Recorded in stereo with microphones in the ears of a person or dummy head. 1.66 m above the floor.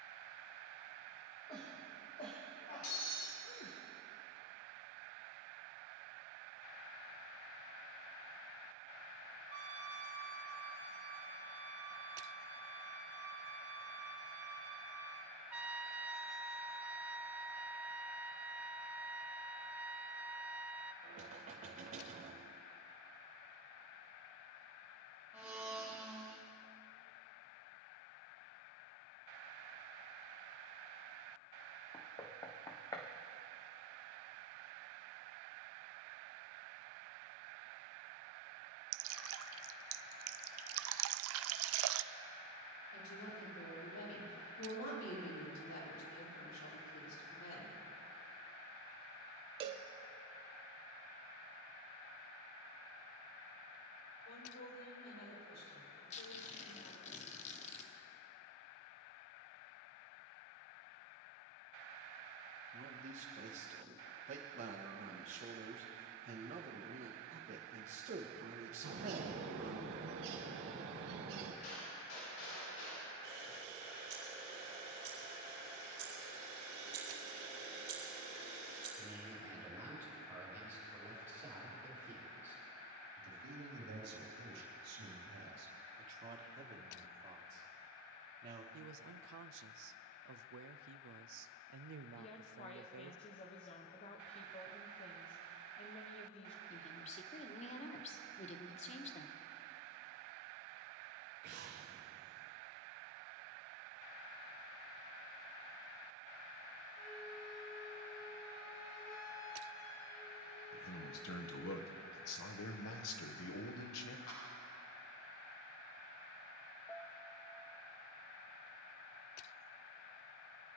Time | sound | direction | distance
1.5 | a shout | 20° left (ahead or behind) | 2.5 m
2.8 | breaking glass | 85° left | 7 m
9.5 | a trumpet | 35° right (ahead or behind) | 1.5 m
15.5 | a trumpet | 5° right (ahead or behind) | 0.6 m
21.0 | knocking | 40° right (ahead or behind) | 0.7 m
25.3 | a blender | 10° right (ahead or behind) | 1.8 m
31.9 | knocking | 15° left (ahead or behind) | 0.7 m
38.9 | dripping | 70° right (ahead or behind) | 0.5 m
42.9 | a woman speaking | 80° left | 5.5 m
49.6 | a cowbell | 30° right (ahead or behind) | 0.8 m
54.2 | a woman speaking | 85° left | 6.5 m
56.1 | tearing paper | 35° left (ahead or behind) | 1.3 m
62.7 | a man speaking | 35° right (ahead or behind) | 1.5 m
68.8 | a bird | 60° right (ahead or behind) | 3 m
71.6 | a gunshot | 80° left | 4 m
73.2 | a camera shutter | 35° right (ahead or behind) | 4.5 m
79.0 | a man speaking | 15° right (ahead or behind) | 4 m
83.2 | a man speaking | 85° right | 3.5 m
86.0 | a man speaking | 40° right (ahead or behind) | 1.4 m
88.7 | a man speaking | 65° right (ahead or behind) | 0.6 m
92.2 | a woman speaking | 35° left (ahead or behind) | 1.3 m
96.7 | a woman speaking | 35° left (ahead or behind) | 1.4 m
101.4 | an explosion | 40° right (ahead or behind) | 0.9 m
107.0 | a flute | 70° left (ahead or behind) | 4 m
110.7 | a man speaking | 80° left | 1.3 m
114.3 | a clap | 40° left (ahead or behind) | 6.5 m
116.9 | a piano | 15° left (ahead or behind) | 0.9 m